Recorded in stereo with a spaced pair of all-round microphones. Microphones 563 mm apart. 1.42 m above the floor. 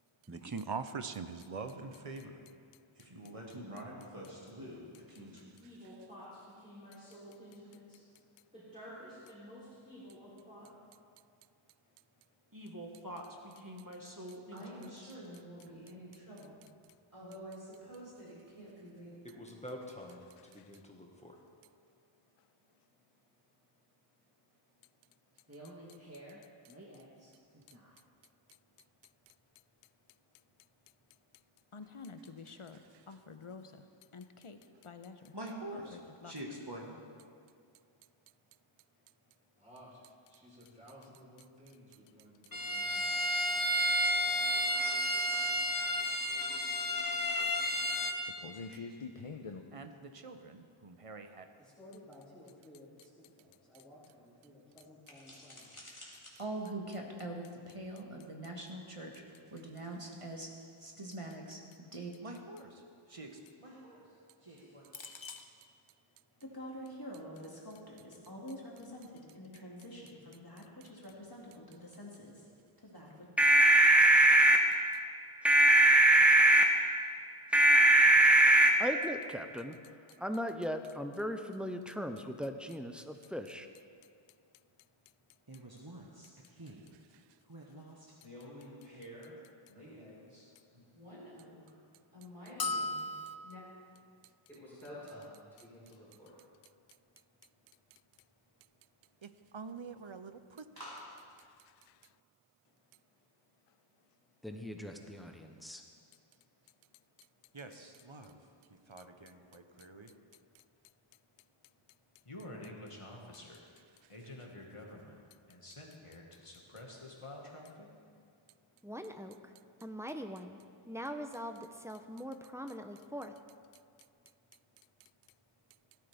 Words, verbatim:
And the king offers him his love and favor if he will let him ride with us to live at the king's feet. Evil thoughts became my soul intimate, the darkest and most evil of thought. Evil thoughts became my soul intimate. I am sure there won't be any trouble, although I suppose that it can't be waited. It was about time to begin to look for it. They only pair, lay eggs, and die. Aunt Hannah, to be sure, offered Rosa and Kate by letter. My horse, she explained. Ah, she's a thousand and one things with one of the Supposing she is detained in... And the children, whom Harry had... Escorted by two or three of his schoolfellows, I walked on through the pleasant pine ground. All who kept out of the pale of the national church were denounced as schismatics. Date. My horse, she explained. My horse, she explained. The Goddard hero of the sculptor is always represented in the transition from that which is representable to the senses to that which... I admit, Captain, I'm not yet on very familiar terms with that genus of fish. There was once a king who had lost the only pair, lay eggs. One of them, a mighty one, never. It was about time to begin to look for it. If only it were a little put. Then he addressed the audience. Yes, love, he thought again quite clearly. You are an English officer, agent of your government, and sent here to suppress this vile traffic? One oak, a mighty one, now resolved itself more prominently forth.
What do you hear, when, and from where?
0.3 s a man speaking: 20° right (ahead or behind), 0.5 m; by 5.5 s 65° right (ahead or behind), 3 m
5.6 s a woman speaking: 15° right (ahead or behind), 3.5 m
12.5 s a woman speaking: 35° right (ahead or behind), 1.5 m
14.5 s a woman speaking: 85° right, 4.5 m
19.2 s a man speaking: 10° left (ahead or behind), 1.6 m
25.5 s a man speaking: 25° right (ahead or behind), 1.3 m
31.7 s a woman speaking: 60° left (ahead or behind), 0.8 m
35.3 s a man speaking: 45° right (ahead or behind), 1.7 m
39.6 s a man speaking: 15° right (ahead or behind), 4 m
42.5 s a violin: 35° left (ahead or behind), 0.9 m
48.2 s a man speaking: 65° left (ahead or behind), 0.7 m
49.7 s a man speaking: 70° right (ahead or behind), 0.8 m
51.6 s a man speaking: centre (ahead or behind), 2.5 m
55.1 s keys jangling: 60° left (ahead or behind), 2.0 m
56.4 s a woman speaking: 65° right (ahead or behind), 1.6 m
62.2 s a man speaking: 75° right (ahead or behind), 1.1 m
63.6 s a man speaking: 65° right (ahead or behind), 1.6 m
64.9 s a clink: 55° left (ahead or behind), 0.8 m
66.4 s a woman speaking: 40° left (ahead or behind), 2.5 m
73.4 s an alarm: centre (ahead or behind), 1.0 m
78.8 s a man speaking: centre (ahead or behind), 0.6 m
85.5 s a woman speaking: 40° right (ahead or behind), 1.0 m
88.2 s a man speaking: 80° right, 5 m
90.9 s a woman speaking: 70° right (ahead or behind), 5.5 m
92.6 s a bell: 40° left (ahead or behind), 0.5 m
94.5 s a man speaking: 5° left (ahead or behind), 4.5 m
99.2 s a woman speaking: 55° right (ahead or behind), 0.6 m
100.8 s a clap: 40° right (ahead or behind), 3.5 m
104.4 s a man speaking: centre (ahead or behind), 0.8 m
107.5 s a man speaking: 55° right (ahead or behind), 1.0 m
112.2 s a man speaking: 65° left (ahead or behind), 1.9 m
118.8 s a woman speaking: 5° right (ahead or behind), 0.6 m